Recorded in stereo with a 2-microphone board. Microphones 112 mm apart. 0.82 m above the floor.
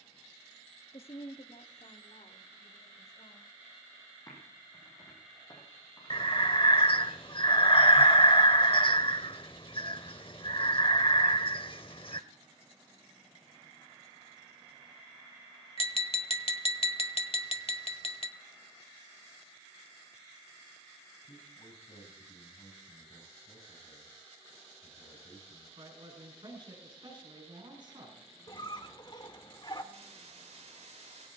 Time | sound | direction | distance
0.9 | a woman speaking | 55° left (ahead or behind) | 1.0 m
4.3 | typing on a keyboard | 35° left (ahead or behind) | 7.5 m
6.1 | breathing | 50° left (ahead or behind) | 0.7 m
15.8 | tapping | 55° left (ahead or behind) | 1.0 m
21.3 | a man speaking | 65° left (ahead or behind) | 5 m
25.8 | a man speaking | 40° right (ahead or behind) | 8.5 m
28.5 | a squeak | 40° left (ahead or behind) | 1.3 m
29.9 | a hiss | 80° right | 5 m